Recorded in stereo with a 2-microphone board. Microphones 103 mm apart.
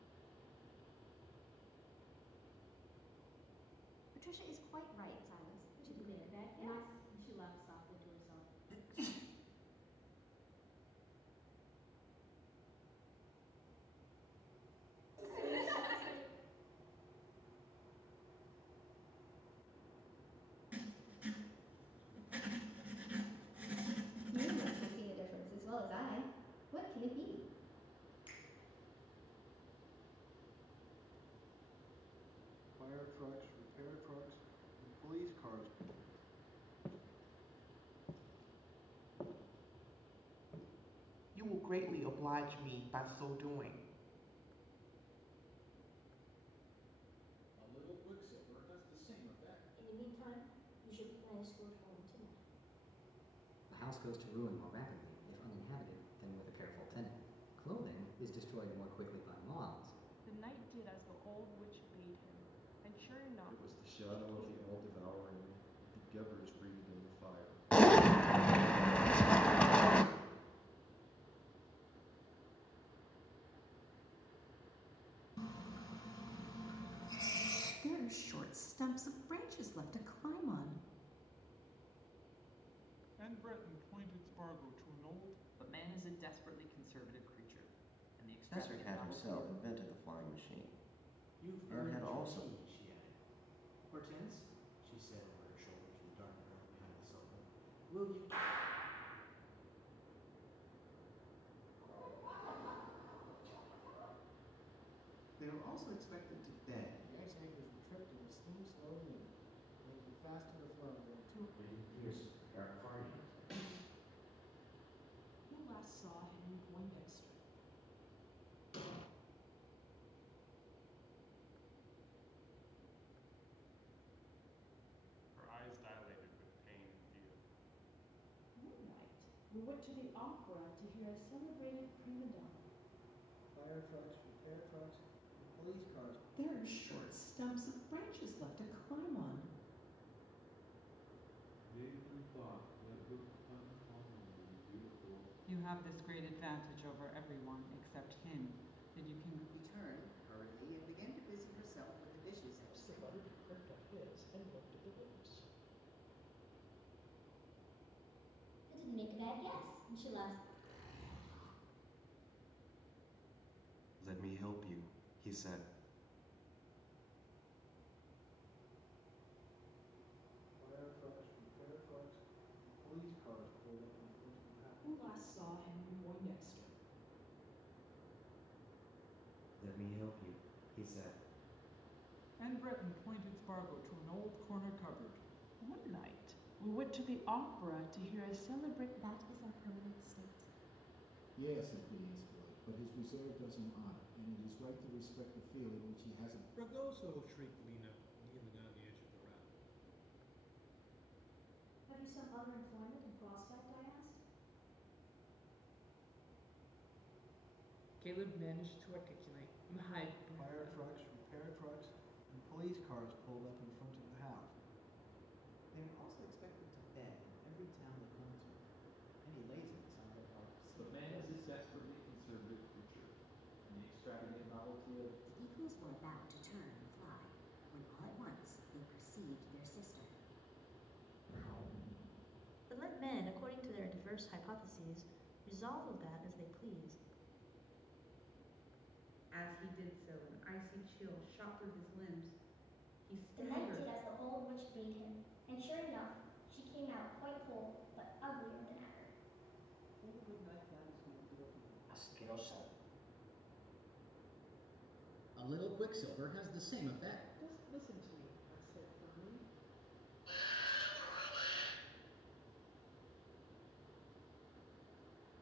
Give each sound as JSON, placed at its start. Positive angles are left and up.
{"t": 4.2, "sound": "a woman speaking", "side_deg": 30, "distance_m": 1.4}
{"t": 5.8, "sound": "a woman speaking", "side_deg": 20, "distance_m": 1.4}
{"t": 8.7, "sound": "a sneeze", "side_deg": 20, "distance_m": 1.5}
{"t": 15.2, "sound": "laughter", "side_deg": -30, "distance_m": 1.1}
{"t": 20.7, "sound": "writing", "side_deg": -15, "distance_m": 1.1}
{"t": 24.3, "sound": "a woman speaking", "side_deg": -5, "distance_m": 1.8}
{"t": 28.3, "sound": "a finger snap", "side_deg": 55, "distance_m": 5.5}
{"t": 32.8, "sound": "a man speaking", "side_deg": -25, "distance_m": 1.1}
{"t": 35.8, "sound": "footsteps", "side_deg": 0, "distance_m": 2.0}
{"t": 41.4, "sound": "a woman speaking", "side_deg": -20, "distance_m": 1.1}
{"t": 47.6, "sound": "a man speaking", "side_deg": 70, "distance_m": 4.0}
{"t": 49.8, "sound": "a woman speaking", "side_deg": 45, "distance_m": 5.0}
{"t": 53.7, "sound": "a man speaking", "side_deg": 45, "distance_m": 2.0}
{"t": 60.3, "sound": "a woman speaking", "side_deg": 20, "distance_m": 1.0}
{"t": 63.5, "sound": "a man speaking", "side_deg": 0, "distance_m": 2.0}
{"t": 67.7, "sound": "a zipper", "side_deg": 10, "distance_m": 0.6}
{"t": 75.4, "sound": "a running tap", "side_deg": 40, "distance_m": 1.1}
{"t": 77.8, "sound": "a woman speaking", "side_deg": 35, "distance_m": 1.4}
{"t": 83.2, "sound": "a man speaking", "side_deg": -5, "distance_m": 1.0}
{"t": 85.6, "sound": "a man speaking", "side_deg": 20, "distance_m": 1.2}
{"t": 88.5, "sound": "a man speaking", "side_deg": 20, "distance_m": 1.2}
{"t": 91.4, "sound": "a man speaking", "side_deg": -10, "distance_m": 2.0}
{"t": 98.3, "sound": "a gunshot", "side_deg": 25, "distance_m": 6.0}
{"t": 101.8, "sound": "laughter", "side_deg": 60, "distance_m": 6.0}
{"t": 105.4, "sound": "a man speaking", "side_deg": 35, "distance_m": 2.5}
{"t": 107.1, "sound": "a man speaking", "side_deg": 35, "distance_m": 1.9}
{"t": 111.5, "sound": "a man speaking", "side_deg": 60, "distance_m": 6.0}
{"t": 113.5, "sound": "a snare drum", "side_deg": 5, "distance_m": 4.0}
{"t": 115.5, "sound": "a woman speaking", "side_deg": 40, "distance_m": 2.0}
{"t": 118.7, "sound": "an explosion", "side_deg": 70, "distance_m": 0.5}
{"t": 125.4, "sound": "a man speaking", "side_deg": 0, "distance_m": 1.5}
{"t": 128.6, "sound": "a woman speaking", "side_deg": 55, "distance_m": 3.5}
{"t": 133.6, "sound": "a man speaking", "side_deg": 65, "distance_m": 2.5}
{"t": 136.4, "sound": "a woman speaking", "side_deg": 55, "distance_m": 3.5}
{"t": 141.7, "sound": "a man speaking", "side_deg": 45, "distance_m": 3.0}
{"t": 145.5, "sound": "a woman speaking", "side_deg": 15, "distance_m": 1.2}
{"t": 149.5, "sound": "a man speaking", "side_deg": 40, "distance_m": 2.0}
{"t": 152.7, "sound": "a woman speaking", "side_deg": 30, "distance_m": 4.5}
{"t": 158.7, "sound": "a woman speaking", "side_deg": 65, "distance_m": 3.5}
{"t": 160.4, "sound": "a zipper", "side_deg": 75, "distance_m": 5.0}
{"t": 164.0, "sound": "a man speaking", "side_deg": 10, "distance_m": 1.2}
{"t": 170.6, "sound": "a man speaking", "side_deg": 70, "distance_m": 4.0}
{"t": 174.8, "sound": "a woman speaking", "side_deg": 45, "distance_m": 5.0}
{"t": 179.6, "sound": "a man speaking", "side_deg": 20, "distance_m": 3.5}
{"t": 182.4, "sound": "a man speaking", "side_deg": 25, "distance_m": 1.2}
{"t": 185.6, "sound": "a woman speaking", "side_deg": 0, "distance_m": 1.2}
{"t": 189.0, "sound": "a woman speaking", "side_deg": -40, "distance_m": 1.2}
{"t": 191.4, "sound": "a man speaking", "side_deg": 45, "distance_m": 1.4}
{"t": 196.6, "sound": "a man speaking", "side_deg": 15, "distance_m": 3.0}
{"t": 201.9, "sound": "a woman speaking", "side_deg": 70, "distance_m": 3.5}
{"t": 208.0, "sound": "a woman speaking", "side_deg": 15, "distance_m": 3.0}
{"t": 210.4, "sound": "a man speaking", "side_deg": -5, "distance_m": 1.6}
{"t": 215.7, "sound": "a man speaking", "side_deg": 30, "distance_m": 3.5}
{"t": 220.8, "sound": "a man speaking", "side_deg": 50, "distance_m": 2.0}
{"t": 225.3, "sound": "a woman speaking", "side_deg": 30, "distance_m": 1.9}
{"t": 231.3, "sound": "an explosion", "side_deg": 80, "distance_m": 4.5}
{"t": 232.7, "sound": "a woman speaking", "side_deg": 5, "distance_m": 1.4}
{"t": 239.3, "sound": "a woman speaking", "side_deg": -10, "distance_m": 3.5}
{"t": 243.4, "sound": "a woman speaking", "side_deg": 75, "distance_m": 5.5}
{"t": 250.0, "sound": "a man speaking", "side_deg": 0, "distance_m": 1.9}
{"t": 251.9, "sound": "a man speaking", "side_deg": -15, "distance_m": 1.3}
{"t": 255.4, "sound": "a man speaking", "side_deg": -45, "distance_m": 2.5}
{"t": 257.4, "sound": "a woman speaking", "side_deg": -5, "distance_m": 3.0}
{"t": 260.3, "sound": "a shout", "side_deg": 60, "distance_m": 1.8}